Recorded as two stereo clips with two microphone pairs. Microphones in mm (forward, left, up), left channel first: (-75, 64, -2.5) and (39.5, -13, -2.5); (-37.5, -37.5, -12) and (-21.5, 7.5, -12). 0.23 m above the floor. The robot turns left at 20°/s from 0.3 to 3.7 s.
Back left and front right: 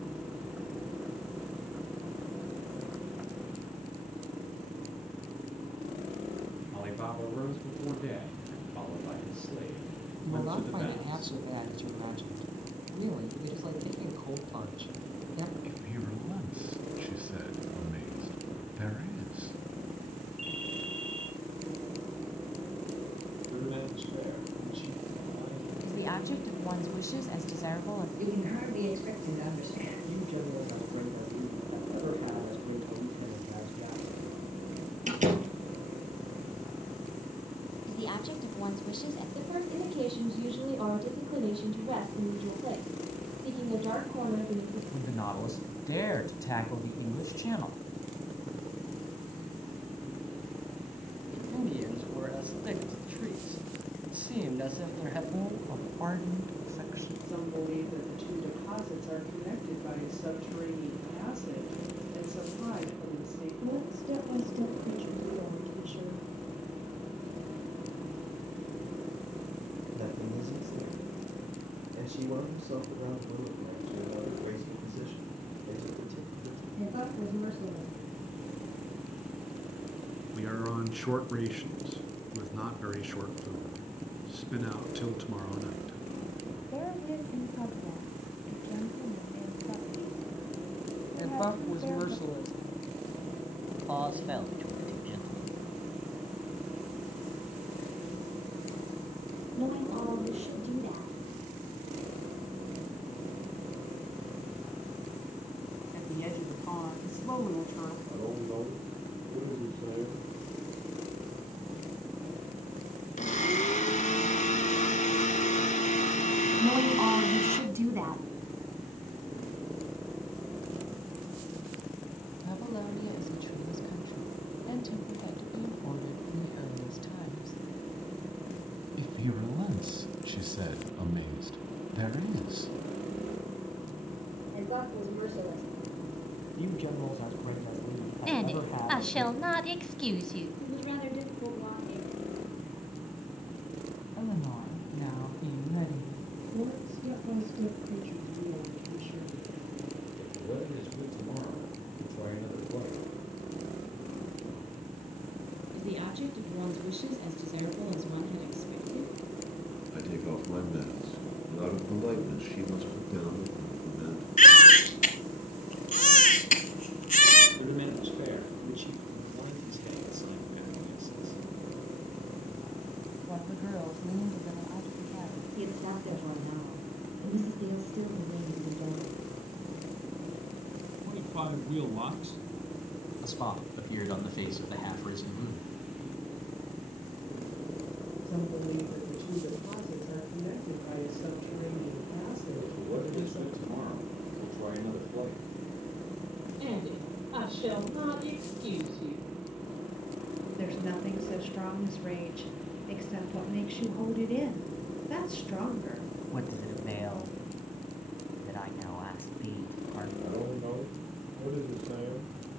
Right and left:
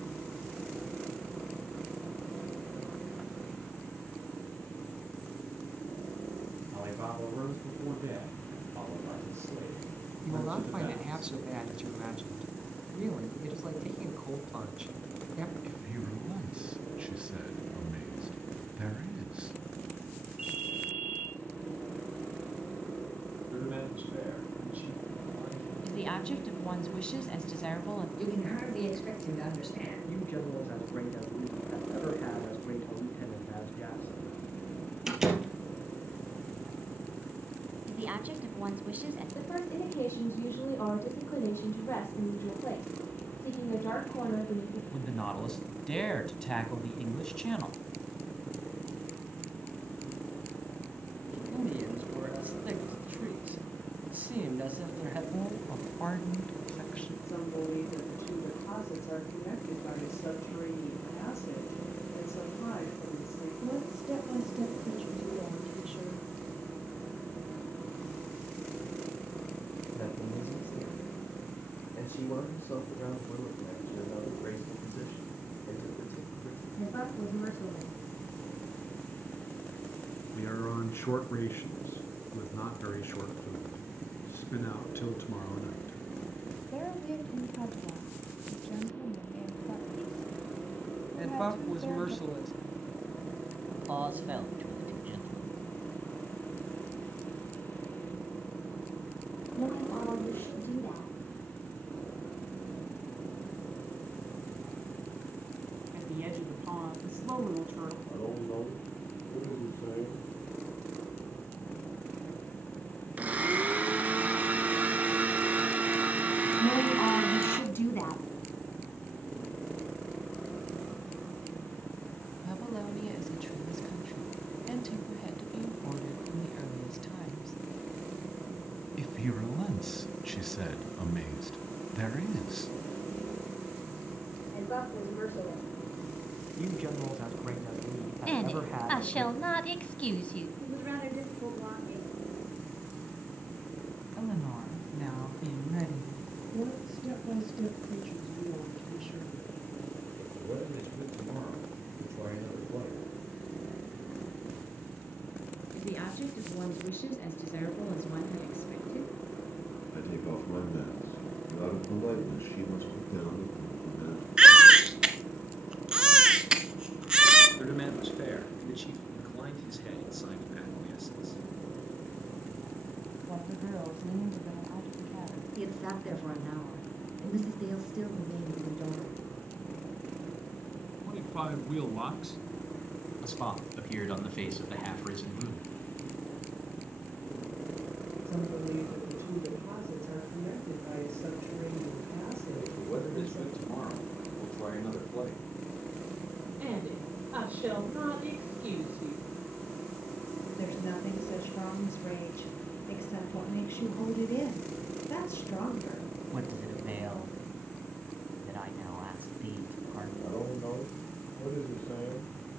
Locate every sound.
6.7 s a man speaking: 65° left, 3.5 m
10.2 s a man speaking: 5° left, 2 m
15.6 s a man speaking: 35° left, 1.7 m
20.4 s a ringtone: 5° right, 3.5 m
23.5 s a man speaking: 10° left, 8 m
25.8 s a woman speaking: 165° right, 1.6 m
28.2 s a man speaking: 30° right, 4 m
30.1 s a man speaking: 65° right, 3 m
35.1 s a door slam: 10° right, 3 m
37.9 s a woman speaking: 110° left, 1.4 m
39.4 s a woman speaking: 80° right, 7.5 m
44.9 s a man speaking: 175° right, 1.5 m
51.3 s a man speaking: 40° left, 1.7 m
55.3 s a woman speaking: 80° right, 1.1 m
57.2 s a woman speaking: 120° right, 6 m
63.6 s a woman speaking: 5° right, 5.5 m
69.9 s a man speaking: 75° right, 7 m
76.8 s a woman speaking: 70° right, 8.5 m
80.3 s a man speaking: 125° right, 2 m
86.6 s a woman speaking: 165° right, 1.4 m
91.2 s a woman speaking: 165° left, 1.2 m
93.7 s a man speaking: 40° left, 1.6 m
99.5 s a woman speaking: 70° right, 8 m
105.9 s a woman speaking: 80° left, 1.5 m
108.1 s a man speaking: 95° right, 5 m
113.2 s a blender: 125° left, 1.6 m
116.6 s a woman speaking: 100° right, 2 m
122.4 s a woman speaking: straight behind, 1.5 m
129.0 s a man speaking: 35° right, 1.1 m
134.5 s a woman speaking: 70° right, 8.5 m
136.6 s a man speaking: 135° left, 1.6 m
138.3 s a woman speaking: 135° right, 1.1 m
140.6 s a woman speaking: 105° left, 3 m
144.2 s a woman speaking: 160° left, 1.8 m
146.5 s a woman speaking: 10° right, 5 m
150.2 s a man speaking: 85° left, 5 m
155.7 s a woman speaking: 70° right, 3 m
159.9 s a man speaking: 125° right, 4 m
164.4 s a baby crying: 140° left, 1.1 m
167.6 s a man speaking: 20° right, 3 m
173.3 s a woman speaking: 55° left, 1.4 m
175.6 s a woman speaking: 5° right, 3.5 m
181.0 s a man speaking: 15° right, 1.9 m
183.2 s a man speaking: 170° right, 2 m
188.2 s a woman speaking: 85° left, 4.5 m
192.6 s a man speaking: 45° right, 6.5 m
196.6 s a woman speaking: 20° left, 7.5 m
200.6 s a woman speaking: 130° right, 4 m
206.3 s a man speaking: 80° left, 1.9 m
210.2 s a man speaking: 60° right, 7.5 m